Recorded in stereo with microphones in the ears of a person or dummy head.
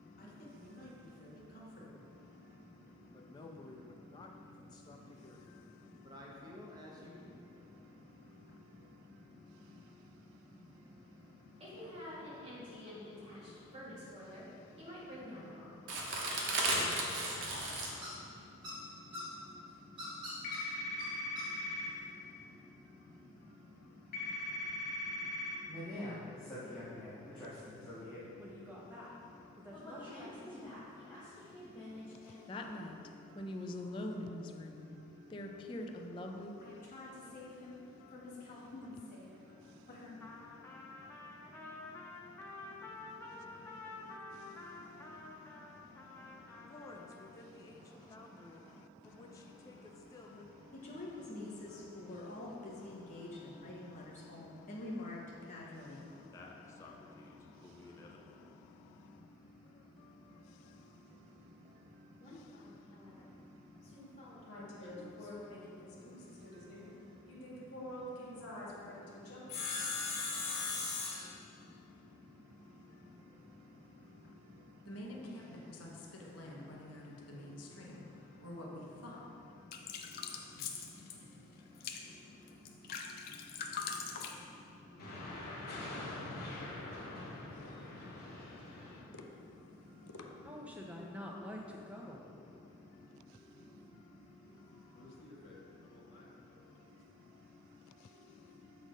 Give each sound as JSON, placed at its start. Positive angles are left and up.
{"t": 0.2, "sound": "a man speaking", "side_deg": 55, "distance_m": 1.3}
{"t": 3.1, "sound": "a man speaking", "side_deg": 15, "distance_m": 0.7}
{"t": 6.0, "sound": "a man speaking", "side_deg": -20, "distance_m": 1.3}
{"t": 11.6, "sound": "a woman speaking", "side_deg": -25, "distance_m": 1.9}
{"t": 15.9, "sound": "a crack", "side_deg": -65, "distance_m": 0.9}
{"t": 18.0, "sound": "a squeak", "side_deg": -30, "distance_m": 1.7}
{"t": 20.4, "sound": "a phone ringing", "side_deg": 55, "distance_m": 1.2}
{"t": 25.7, "sound": "a man speaking", "side_deg": 5, "distance_m": 1.6}
{"t": 28.4, "sound": "a woman speaking", "side_deg": -10, "distance_m": 1.3}
{"t": 29.7, "sound": "a woman speaking", "side_deg": 10, "distance_m": 1.3}
{"t": 32.5, "sound": "a woman speaking", "side_deg": 30, "distance_m": 0.6}
{"t": 36.6, "sound": "a woman speaking", "side_deg": 40, "distance_m": 1.7}
{"t": 40.2, "sound": "a trumpet", "side_deg": 15, "distance_m": 0.7}
{"t": 46.7, "sound": "a woman speaking", "side_deg": 15, "distance_m": 0.6}
{"t": 50.7, "sound": "a woman speaking", "side_deg": 40, "distance_m": 0.9}
{"t": 56.3, "sound": "a man speaking", "side_deg": 15, "distance_m": 0.7}
{"t": 62.2, "sound": "a woman speaking", "side_deg": 40, "distance_m": 1.6}
{"t": 64.4, "sound": "a woman speaking", "side_deg": 75, "distance_m": 2.0}
{"t": 69.5, "sound": "sawing", "side_deg": 50, "distance_m": 1.6}
{"t": 74.8, "sound": "a woman speaking", "side_deg": 80, "distance_m": 0.7}
{"t": 79.7, "sound": "dripping", "side_deg": 55, "distance_m": 0.6}
{"t": 85.0, "sound": "an explosion", "side_deg": 45, "distance_m": 1.4}
{"t": 89.1, "sound": "tapping", "side_deg": 75, "distance_m": 0.6}
{"t": 90.4, "sound": "a woman speaking", "side_deg": -5, "distance_m": 0.8}
{"t": 94.9, "sound": "a man speaking", "side_deg": 65, "distance_m": 1.4}